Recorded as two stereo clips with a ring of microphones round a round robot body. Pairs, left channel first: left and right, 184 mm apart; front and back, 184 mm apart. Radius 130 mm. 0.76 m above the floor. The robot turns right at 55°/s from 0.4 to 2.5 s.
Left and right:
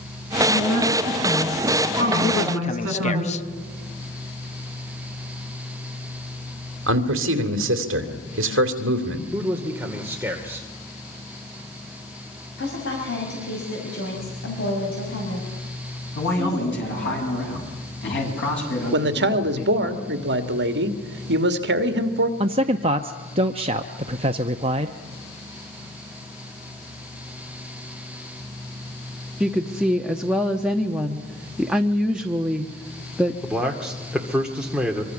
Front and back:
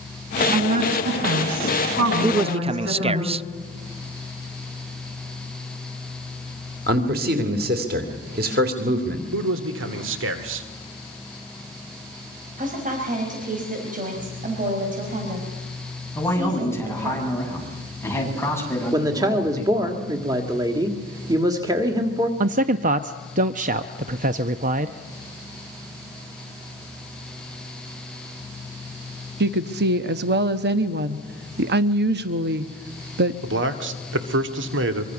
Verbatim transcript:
Food was becoming scarce. On perceiving the sister, his first movement. Food was becoming scarce. Cut a fat head into pieces at the joints and boil until tender. The Wyomings had a high morale and had prospered. When the child is born, replied the lady, you must carry him for... On second thoughts, don't shout, the professor replied. He could see, as well as anyone, the unusually, but... The blacks, at first dismayed at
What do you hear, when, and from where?
0.5 s a woman speaking: 120° left, 7.5 m; by 3.2 s 130° right, 7.5 m
2.2 s a man speaking: 115° left, 0.5 m; by 3.5 s 130° left, 0.5 m
6.9 s a man speaking: 125° right, 2.5 m
9.3 s a man speaking: 170° right, 1.9 m
12.6 s a woman speaking: 135° left, 4.5 m
16.1 s a man speaking: 75° left, 7.5 m
18.9 s a man speaking: 105° right, 1.7 m
22.4 s a man speaking: 145° right, 0.5 m
29.4 s a woman speaking: 175° right, 0.9 m
33.4 s a man speaking: 175° right, 2.0 m